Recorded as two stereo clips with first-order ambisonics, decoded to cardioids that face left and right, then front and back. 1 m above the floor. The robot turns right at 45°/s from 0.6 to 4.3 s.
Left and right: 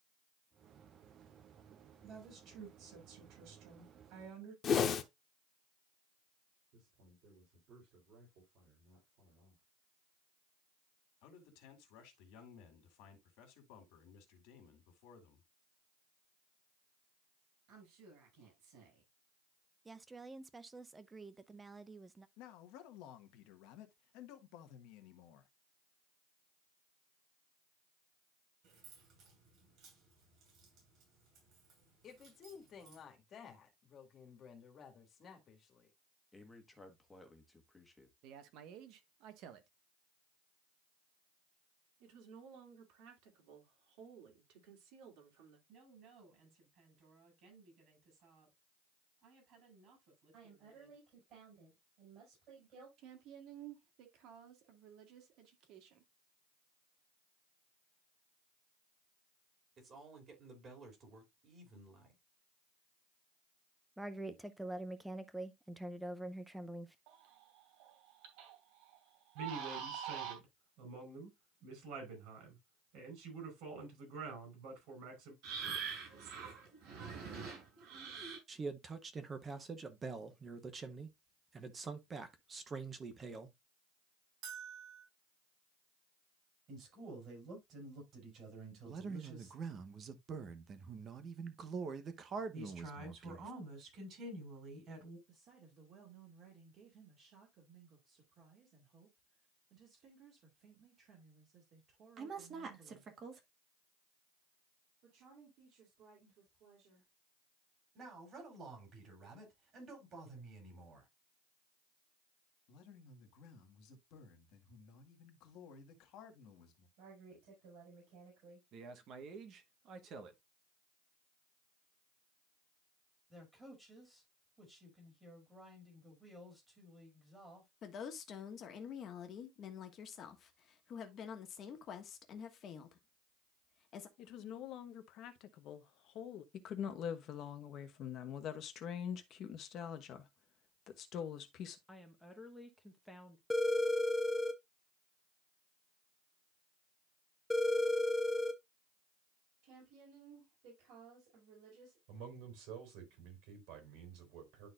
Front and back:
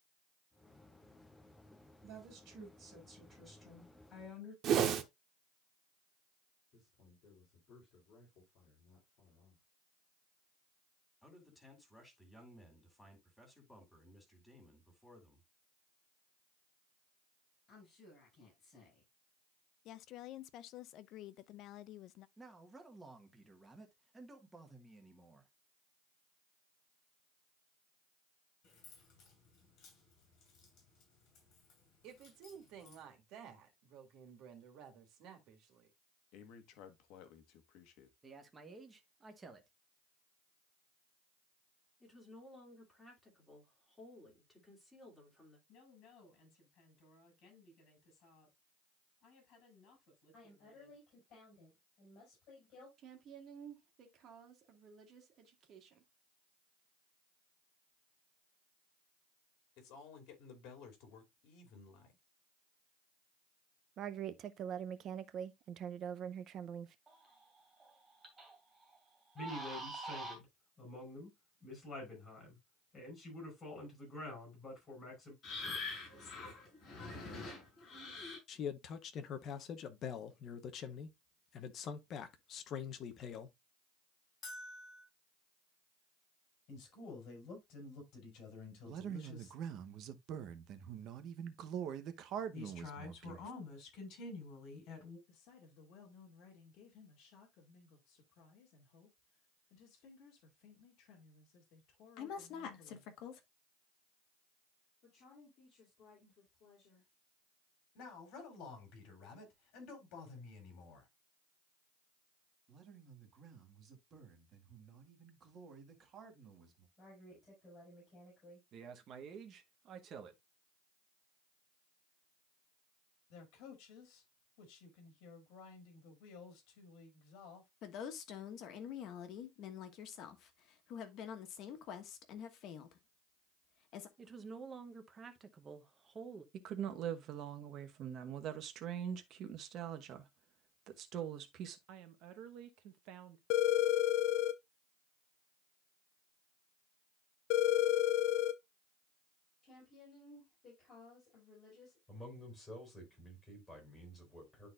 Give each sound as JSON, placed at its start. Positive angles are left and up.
{"t": 2.0, "sound": "a woman speaking", "azimuth_deg": -165, "distance_m": 5.5}
{"t": 4.6, "sound": "a whoosh", "azimuth_deg": 140, "distance_m": 0.7}
{"t": 6.7, "sound": "a man speaking", "azimuth_deg": -45, "distance_m": 3.5}
{"t": 11.2, "sound": "a man speaking", "azimuth_deg": 85, "distance_m": 2.0}
{"t": 17.7, "sound": "a woman speaking", "azimuth_deg": -70, "distance_m": 7.0}
{"t": 19.9, "sound": "a woman speaking", "azimuth_deg": -15, "distance_m": 0.5}
{"t": 22.4, "sound": "a man speaking", "azimuth_deg": 100, "distance_m": 1.3}
{"t": 28.6, "sound": "keys jangling", "azimuth_deg": -40, "distance_m": 6.0}
{"t": 32.0, "sound": "a woman speaking", "azimuth_deg": 150, "distance_m": 1.8}
{"t": 36.3, "sound": "a man speaking", "azimuth_deg": 10, "distance_m": 1.2}
{"t": 38.2, "sound": "a man speaking", "azimuth_deg": -105, "distance_m": 1.1}
{"t": 42.0, "sound": "a woman speaking", "azimuth_deg": -80, "distance_m": 3.0}
{"t": 45.7, "sound": "a woman speaking", "azimuth_deg": -45, "distance_m": 7.0}
{"t": 50.3, "sound": "a woman speaking", "azimuth_deg": -45, "distance_m": 6.0}
{"t": 53.0, "sound": "a woman speaking", "azimuth_deg": -125, "distance_m": 1.8}
{"t": 59.8, "sound": "a man speaking", "azimuth_deg": -25, "distance_m": 3.0}
{"t": 64.0, "sound": "a woman speaking", "azimuth_deg": -175, "distance_m": 0.6}
{"t": 67.1, "sound": "a baby crying", "azimuth_deg": -100, "distance_m": 2.5}
{"t": 69.3, "sound": "a man speaking", "azimuth_deg": -75, "distance_m": 5.0}
{"t": 75.4, "sound": "breathing", "azimuth_deg": -65, "distance_m": 7.0}
{"t": 78.5, "sound": "a man speaking", "azimuth_deg": -30, "distance_m": 0.9}
{"t": 84.4, "sound": "a bell", "azimuth_deg": -60, "distance_m": 2.0}
{"t": 86.7, "sound": "a man speaking", "azimuth_deg": -40, "distance_m": 4.5}
{"t": 88.9, "sound": "a man speaking", "azimuth_deg": -145, "distance_m": 0.9}
{"t": 92.5, "sound": "a woman speaking", "azimuth_deg": -35, "distance_m": 5.0}
{"t": 95.3, "sound": "a woman speaking", "azimuth_deg": -40, "distance_m": 2.5}
{"t": 102.2, "sound": "a woman speaking", "azimuth_deg": -30, "distance_m": 1.6}
{"t": 105.0, "sound": "a woman speaking", "azimuth_deg": -50, "distance_m": 3.0}
{"t": 108.0, "sound": "a man speaking", "azimuth_deg": -35, "distance_m": 4.0}
{"t": 112.7, "sound": "a man speaking", "azimuth_deg": 125, "distance_m": 1.9}
{"t": 117.0, "sound": "a woman speaking", "azimuth_deg": -75, "distance_m": 5.0}
{"t": 118.7, "sound": "a man speaking", "azimuth_deg": -135, "distance_m": 1.2}
{"t": 123.3, "sound": "a man speaking", "azimuth_deg": -15, "distance_m": 2.0}
{"t": 127.8, "sound": "a woman speaking", "azimuth_deg": 35, "distance_m": 1.3}
{"t": 134.2, "sound": "a woman speaking", "azimuth_deg": 115, "distance_m": 0.9}
{"t": 136.5, "sound": "a woman speaking", "azimuth_deg": 135, "distance_m": 1.1}
{"t": 141.9, "sound": "a woman speaking", "azimuth_deg": 180, "distance_m": 1.2}
{"t": 143.5, "sound": "a phone ringing", "azimuth_deg": 5, "distance_m": 0.6}
{"t": 149.6, "sound": "a woman speaking", "azimuth_deg": -60, "distance_m": 5.5}
{"t": 152.1, "sound": "a man speaking", "azimuth_deg": -80, "distance_m": 4.0}